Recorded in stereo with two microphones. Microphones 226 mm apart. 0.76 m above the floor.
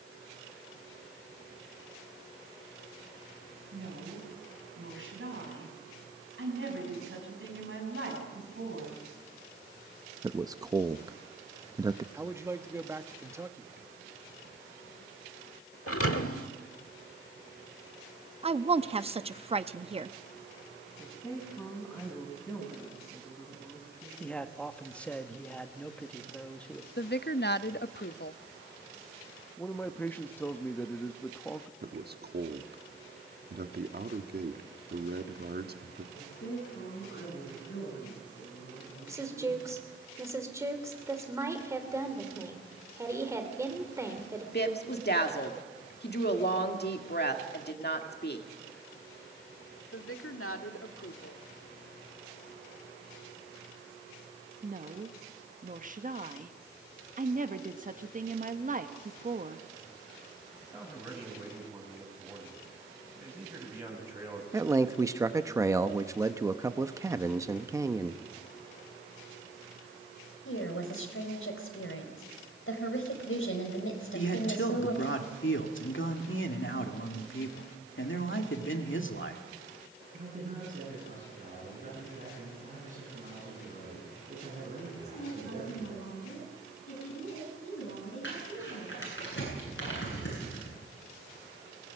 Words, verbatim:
No, nor should I. I never did such a thing in my life before. It was cold. And at the How would you like to go back to Kentucky? I won't have such a fright in here. If they come, I will kill them. He had often said he had no pity for those who... The vicar nodded approval. One of my patients tells me that it is the talk. It was cold, and at the outer gate, the Red Guards had been... Missus Jukes, Missus Jukes, this might have done with me, had he had anything that... Bibbs was dazzled. He drew a long, deep breath and did not speak. The vicar nodded approval. No, nor should I. I never did such a thing in my life before. I was already waiting for me this morning. It was eager to be on the trail. At length we struck a trail which led to a couple of cabins in the canyon. Here was a strange experience. The horrific vision in the midst of... He had tilled the broad fields and gone in and out among the people, and their life had been his life.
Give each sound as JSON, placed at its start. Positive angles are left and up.
{"t": 3.7, "sound": "a woman speaking", "side_deg": -60, "distance_m": 6.5}
{"t": 10.2, "sound": "a man speaking", "side_deg": -15, "distance_m": 0.5}
{"t": 12.1, "sound": "a man speaking", "side_deg": -10, "distance_m": 1.0}
{"t": 15.9, "sound": "a thud", "side_deg": 80, "distance_m": 1.1}
{"t": 18.4, "sound": "a woman speaking", "side_deg": -25, "distance_m": 0.7}
{"t": 21.0, "sound": "a woman speaking", "side_deg": 5, "distance_m": 4.5}
{"t": 24.2, "sound": "a man speaking", "side_deg": 5, "distance_m": 1.3}
{"t": 27.0, "sound": "a woman speaking", "side_deg": 50, "distance_m": 0.6}
{"t": 29.6, "sound": "a man speaking", "side_deg": 10, "distance_m": 0.7}
{"t": 31.8, "sound": "a man speaking", "side_deg": -45, "distance_m": 1.2}
{"t": 36.1, "sound": "a woman speaking", "side_deg": 50, "distance_m": 8.5}
{"t": 39.1, "sound": "a woman speaking", "side_deg": -15, "distance_m": 3.0}
{"t": 44.5, "sound": "a woman speaking", "side_deg": 45, "distance_m": 1.9}
{"t": 49.9, "sound": "a woman speaking", "side_deg": 75, "distance_m": 1.7}
{"t": 54.6, "sound": "a woman speaking", "side_deg": -35, "distance_m": 1.2}
{"t": 60.6, "sound": "a man speaking", "side_deg": -10, "distance_m": 5.0}
{"t": 64.5, "sound": "a man speaking", "side_deg": -15, "distance_m": 0.8}
{"t": 70.5, "sound": "a woman speaking", "side_deg": 65, "distance_m": 4.0}
{"t": 74.1, "sound": "a man speaking", "side_deg": 60, "distance_m": 2.0}
{"t": 80.1, "sound": "a man speaking", "side_deg": -35, "distance_m": 9.0}
{"t": 85.0, "sound": "a woman speaking", "side_deg": 75, "distance_m": 8.5}
{"t": 88.2, "sound": "crumpling", "side_deg": 55, "distance_m": 9.5}